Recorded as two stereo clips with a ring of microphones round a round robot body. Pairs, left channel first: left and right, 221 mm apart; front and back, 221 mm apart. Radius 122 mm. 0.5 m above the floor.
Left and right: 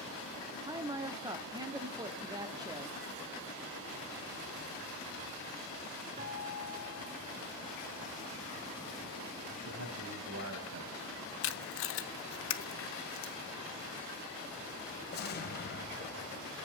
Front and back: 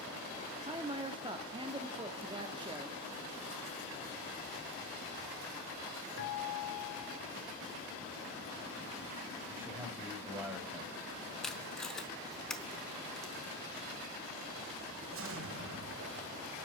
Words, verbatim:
Hi, Meyer Cup, hand and foot to that show. Should have to use wire cup.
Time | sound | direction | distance
0.6 | a man speaking | 140° right | 0.7 m
6.2 | a guitar | 25° right | 2.0 m
9.5 | a man speaking | 100° right | 3.5 m
11.4 | tape being pulled | 85° left | 0.8 m
15.1 | an explosion | 135° left | 1.2 m